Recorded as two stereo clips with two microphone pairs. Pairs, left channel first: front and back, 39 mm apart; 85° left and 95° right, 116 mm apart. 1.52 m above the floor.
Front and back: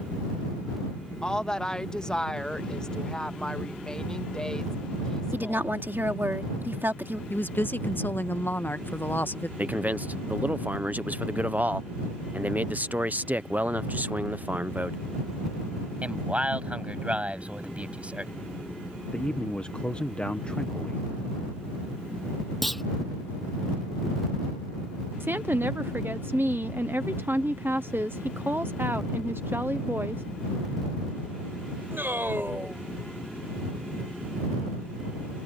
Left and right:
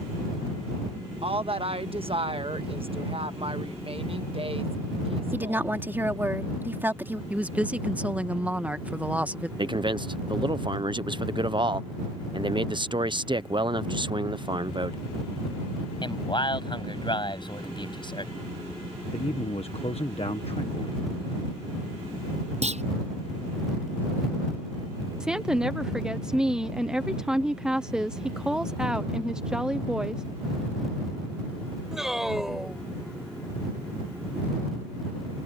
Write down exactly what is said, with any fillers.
All that I desire is to have my remaining days. He did not want to hear a word. He felt that he... He was busy consoling a monarch for the loss of it. They convinced the little farmers it was for the good of all, and they made the story stick well enough to swing the farm vote. And wild hunger drives o'er the beauty, sir. The evening was closing down tranquilly. Santa never forgets me, and every time he passes, he calls out in his jolly voice, "No!"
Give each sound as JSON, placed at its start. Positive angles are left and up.
{"t": 1.2, "sound": "a woman speaking", "azimuth_deg": -70}
{"t": 5.3, "sound": "a woman speaking", "azimuth_deg": -170}
{"t": 7.3, "sound": "a woman speaking", "azimuth_deg": -20}
{"t": 9.6, "sound": "a man speaking", "azimuth_deg": -140}
{"t": 16.0, "sound": "a man speaking", "azimuth_deg": 125}
{"t": 19.1, "sound": "a man speaking", "azimuth_deg": 60}
{"t": 22.6, "sound": "a clunk", "azimuth_deg": -90}
{"t": 25.2, "sound": "a woman speaking", "azimuth_deg": 180}
{"t": 31.9, "sound": "a man speaking", "azimuth_deg": 175}